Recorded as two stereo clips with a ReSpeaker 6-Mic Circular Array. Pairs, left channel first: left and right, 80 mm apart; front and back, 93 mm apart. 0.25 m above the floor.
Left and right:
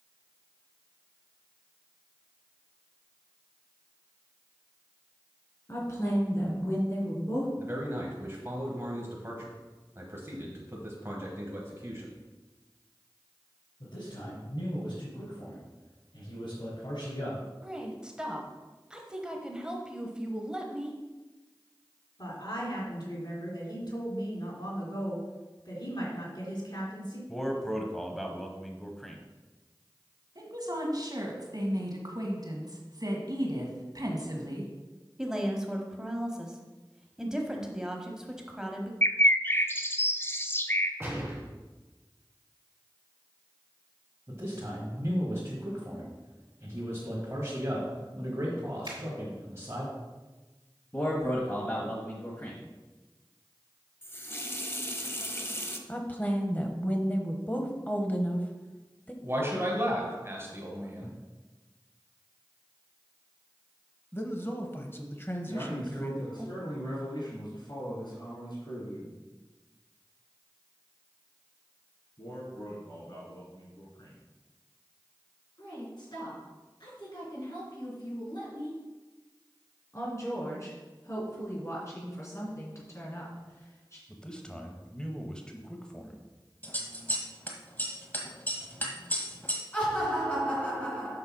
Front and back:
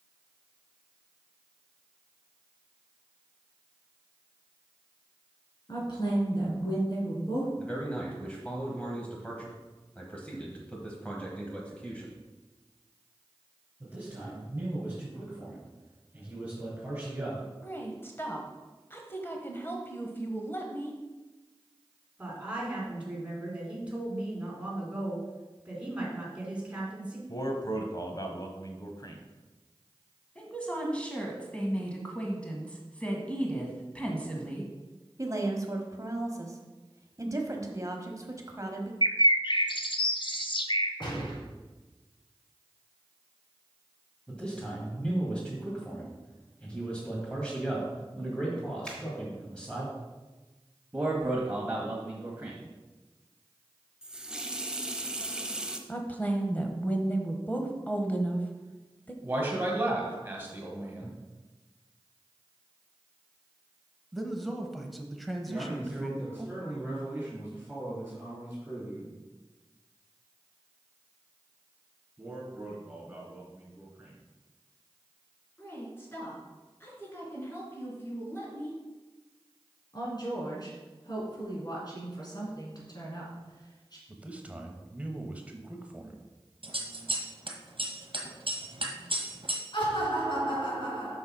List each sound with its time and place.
5.7 s a woman speaking: 40° left, 3 m
7.6 s a man speaking: 65° right, 1.1 m
13.8 s a man speaking: 110° left, 3.5 m
17.6 s a woman speaking: 25° right, 1.0 m
22.2 s a woman speaking: 105° left, 2.5 m
27.3 s a man speaking: 5° left, 1.1 m
30.4 s a woman speaking: 75° right, 1.7 m
35.2 s a woman speaking: 170° right, 1.1 m
39.0 s a bird: 30° left, 0.5 m
41.0 s a gunshot: 25° right, 3.5 m
44.3 s a man speaking: 70° right, 1.7 m
48.9 s a finger snap: 80° right, 2 m
50.9 s a man speaking: 120° left, 1.2 m
54.0 s a running tap: 110° left, 0.7 m
55.9 s a woman speaking: 50° left, 0.9 m
59.2 s a man speaking: 120° right, 1.9 m
64.1 s a man speaking: 90° left, 1.0 m
65.5 s a man speaking: 110° left, 4 m
72.2 s a man speaking: 115° left, 3.5 m
75.6 s a woman speaking: 65° left, 3.5 m
79.9 s a woman speaking: 40° left, 3 m
84.1 s a man speaking: 145° left, 0.9 m
86.6 s scissors: 155° left, 1.2 m
89.7 s laughter: 15° left, 3 m